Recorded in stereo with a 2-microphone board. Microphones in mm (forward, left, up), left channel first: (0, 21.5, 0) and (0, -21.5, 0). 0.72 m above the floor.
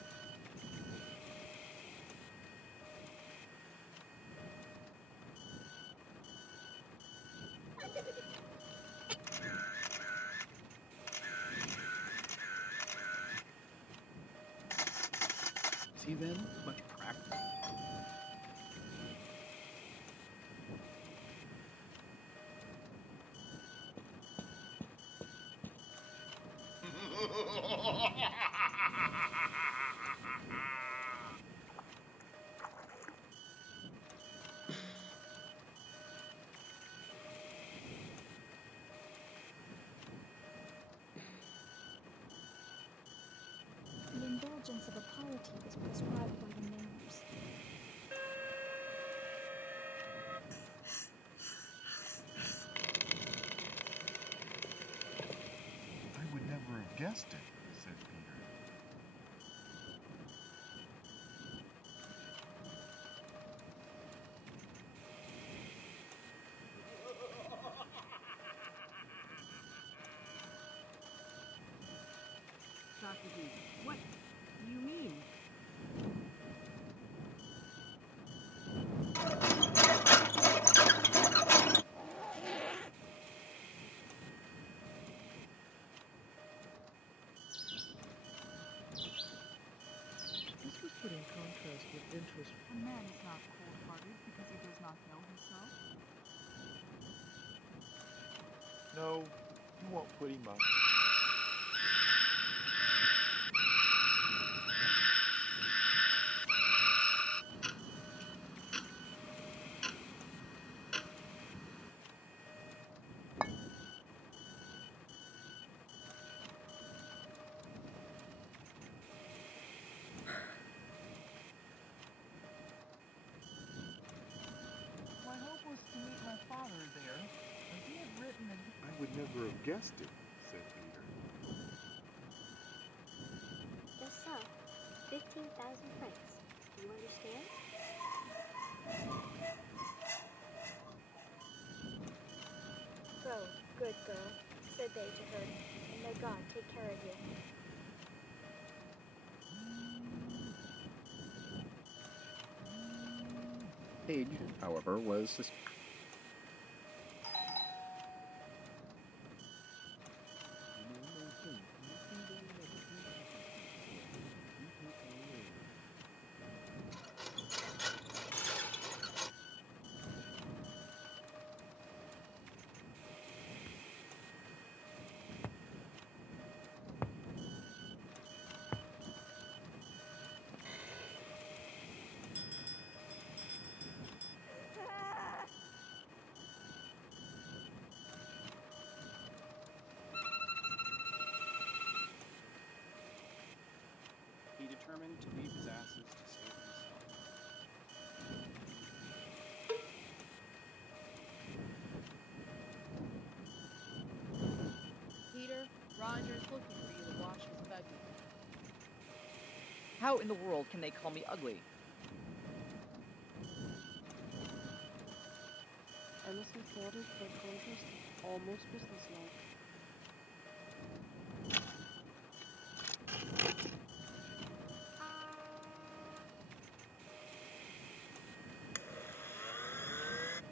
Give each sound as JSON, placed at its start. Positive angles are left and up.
{"t": 7.8, "sound": "a cough", "side_deg": -35}
{"t": 9.3, "sound": "a camera shutter", "side_deg": 85}
{"t": 16.0, "sound": "a man speaking", "side_deg": 35}
{"t": 17.3, "sound": "a doorbell", "side_deg": 50}
{"t": 24.0, "sound": "knocking", "side_deg": 50}
{"t": 26.8, "sound": "laughter", "side_deg": 15}
{"t": 31.4, "sound": "a splash", "side_deg": 85}
{"t": 34.7, "sound": "a snare drum", "side_deg": 15}
{"t": 41.2, "sound": "a snare drum", "side_deg": 40}
{"t": 44.1, "sound": "a woman speaking", "side_deg": 10}
{"t": 48.1, "sound": "an alarm", "side_deg": -55}
{"t": 50.5, "sound": "a bird", "side_deg": 80}
{"t": 52.8, "sound": "frying", "side_deg": 65}
{"t": 56.1, "sound": "a man speaking", "side_deg": -20}
{"t": 66.8, "sound": "laughter", "side_deg": 75}
{"t": 73.0, "sound": "a man speaking", "side_deg": 65}
{"t": 79.2, "sound": "cutlery clinking", "side_deg": 70}
{"t": 81.9, "sound": "a zipper", "side_deg": 25}
{"t": 87.5, "sound": "a bird", "side_deg": -20}
{"t": 90.6, "sound": "a woman speaking", "side_deg": -5}
{"t": 92.7, "sound": "a woman speaking", "side_deg": 55}
{"t": 98.9, "sound": "a man speaking", "side_deg": -35}
{"t": 100.6, "sound": "a scream", "side_deg": 25}
{"t": 107.5, "sound": "ticking", "side_deg": 10}
{"t": 113.4, "sound": "a clink", "side_deg": -30}
{"t": 120.2, "sound": "breathing", "side_deg": 45}
{"t": 125.2, "sound": "a woman speaking", "side_deg": 40}
{"t": 128.8, "sound": "a man speaking", "side_deg": 65}
{"t": 134.0, "sound": "a woman speaking", "side_deg": 55}
{"t": 137.5, "sound": "a squeak", "side_deg": 80}
{"t": 143.2, "sound": "a woman speaking", "side_deg": -50}
{"t": 149.5, "sound": "a phone buzzing", "side_deg": -40}
{"t": 154.1, "sound": "a man speaking", "side_deg": -35}
{"t": 155.7, "sound": "a clap", "side_deg": 55}
{"t": 157.2, "sound": "a doorbell", "side_deg": 65}
{"t": 160.8, "sound": "a man speaking", "side_deg": 40}
{"t": 166.9, "sound": "cutlery clinking", "side_deg": -5}
{"t": 168.3, "sound": "a hiss", "side_deg": 50}
{"t": 173.7, "sound": "a thud", "side_deg": 55}
{"t": 180.7, "sound": "whispering", "side_deg": -40}
{"t": 182.3, "sound": "a bell", "side_deg": -35}
{"t": 184.5, "sound": "a gasp", "side_deg": 75}
{"t": 190.1, "sound": "a violin", "side_deg": 50}
{"t": 194.6, "sound": "a man speaking", "side_deg": 15}
{"t": 199.7, "sound": "a cowbell", "side_deg": -55}
{"t": 205.3, "sound": "a woman speaking", "side_deg": 10}
{"t": 210.0, "sound": "a man speaking", "side_deg": 30}
{"t": 216.2, "sound": "a woman speaking", "side_deg": -35}
{"t": 221.5, "sound": "a zipper", "side_deg": 70}
{"t": 223.1, "sound": "scissors", "side_deg": -70}
{"t": 225.0, "sound": "a trumpet", "side_deg": -25}
{"t": 228.8, "sound": "a blender", "side_deg": 75}